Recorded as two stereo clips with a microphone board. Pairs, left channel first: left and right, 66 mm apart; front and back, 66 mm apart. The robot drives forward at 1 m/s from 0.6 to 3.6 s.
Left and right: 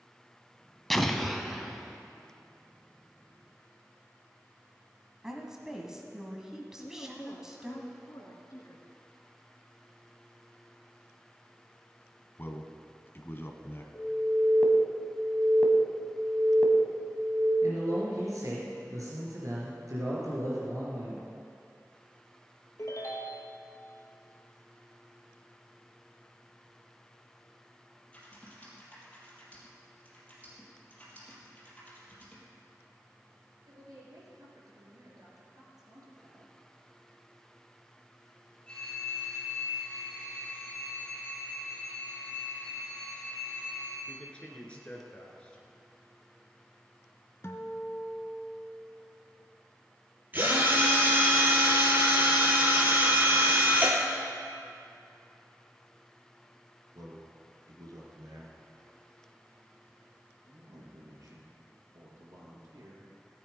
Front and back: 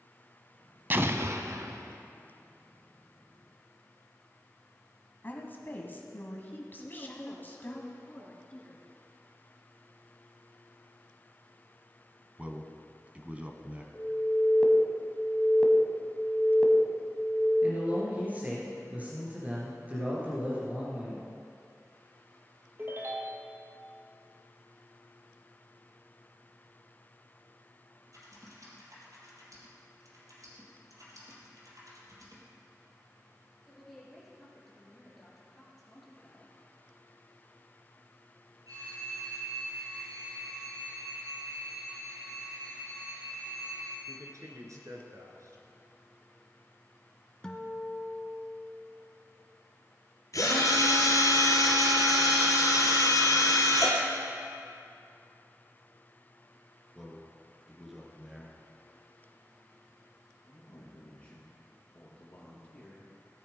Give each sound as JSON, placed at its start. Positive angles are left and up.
{"t": 0.9, "sound": "an explosion", "azimuth_deg": 175, "distance_m": 0.7}
{"t": 5.2, "sound": "a woman speaking", "azimuth_deg": -15, "distance_m": 1.8}
{"t": 6.8, "sound": "a woman speaking", "azimuth_deg": 70, "distance_m": 2.0}
{"t": 12.4, "sound": "a man speaking", "azimuth_deg": 125, "distance_m": 1.3}
{"t": 13.9, "sound": "an alarm", "azimuth_deg": 100, "distance_m": 1.5}
{"t": 17.6, "sound": "a man speaking", "azimuth_deg": -115, "distance_m": 3.5}
{"t": 22.8, "sound": "a ringtone", "azimuth_deg": 130, "distance_m": 2.0}
{"t": 28.1, "sound": "typing on a keyboard", "azimuth_deg": 160, "distance_m": 3.5}
{"t": 33.7, "sound": "a woman speaking", "azimuth_deg": -90, "distance_m": 4.0}
{"t": 38.7, "sound": "a phone ringing", "azimuth_deg": 165, "distance_m": 5.0}
{"t": 44.1, "sound": "a man speaking", "azimuth_deg": 160, "distance_m": 2.5}
{"t": 47.4, "sound": "a guitar", "azimuth_deg": 70, "distance_m": 1.0}
{"t": 50.3, "sound": "a drill", "azimuth_deg": -30, "distance_m": 2.5}
{"t": 57.0, "sound": "a man speaking", "azimuth_deg": -95, "distance_m": 3.0}
{"t": 60.5, "sound": "a man speaking", "azimuth_deg": -65, "distance_m": 4.5}